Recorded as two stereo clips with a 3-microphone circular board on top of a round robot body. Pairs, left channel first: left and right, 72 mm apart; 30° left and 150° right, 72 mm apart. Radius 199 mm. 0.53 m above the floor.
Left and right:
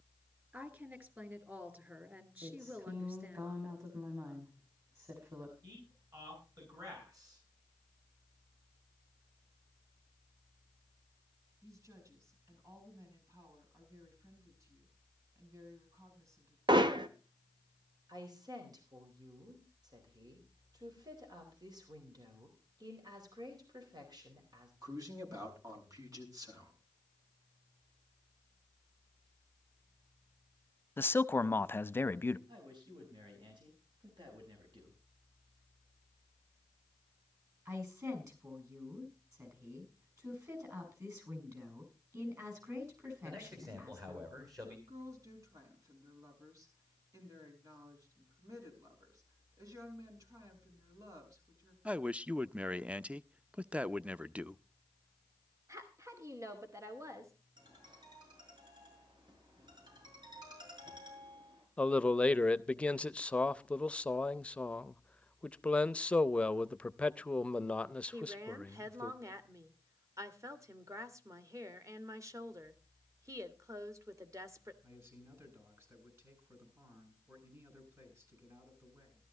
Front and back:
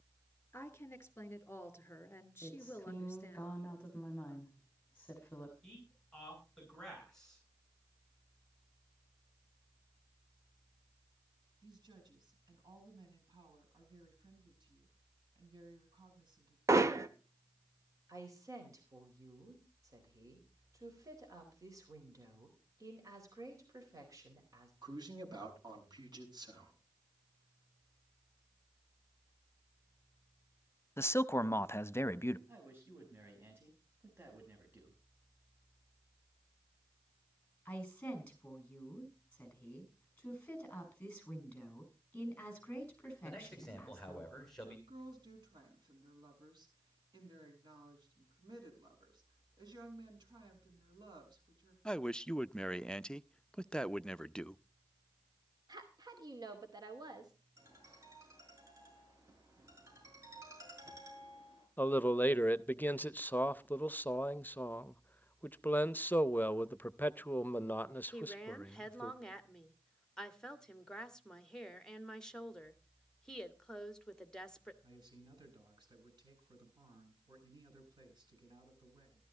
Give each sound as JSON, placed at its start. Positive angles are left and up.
{"t": 0.5, "sound": "a woman speaking", "azimuth_deg": -25, "distance_m": 3.0}
{"t": 2.4, "sound": "a woman speaking", "azimuth_deg": -35, "distance_m": 3.5}
{"t": 5.6, "sound": "a man speaking", "azimuth_deg": -50, "distance_m": 9.5}
{"t": 11.6, "sound": "a woman speaking", "azimuth_deg": -135, "distance_m": 8.0}
{"t": 16.7, "sound": "hammering", "azimuth_deg": -100, "distance_m": 0.9}
{"t": 18.1, "sound": "a woman speaking", "azimuth_deg": -110, "distance_m": 4.0}
{"t": 24.8, "sound": "a man speaking", "azimuth_deg": -125, "distance_m": 5.5}
{"t": 31.0, "sound": "a man speaking", "azimuth_deg": 55, "distance_m": 0.9}
{"t": 32.5, "sound": "a man speaking", "azimuth_deg": -90, "distance_m": 5.0}
{"t": 37.6, "sound": "a woman speaking", "azimuth_deg": -40, "distance_m": 6.5}
{"t": 43.2, "sound": "a man speaking", "azimuth_deg": -55, "distance_m": 3.5}
{"t": 44.9, "sound": "a woman speaking", "azimuth_deg": -130, "distance_m": 6.0}
{"t": 51.9, "sound": "a man speaking", "azimuth_deg": -35, "distance_m": 0.7}
{"t": 55.7, "sound": "a woman speaking", "azimuth_deg": -135, "distance_m": 2.5}
{"t": 57.6, "sound": "a ringtone", "azimuth_deg": -100, "distance_m": 7.0}
{"t": 61.8, "sound": "a man speaking", "azimuth_deg": 40, "distance_m": 0.9}
{"t": 68.1, "sound": "a woman speaking", "azimuth_deg": -50, "distance_m": 1.9}
{"t": 74.8, "sound": "a man speaking", "azimuth_deg": -145, "distance_m": 5.5}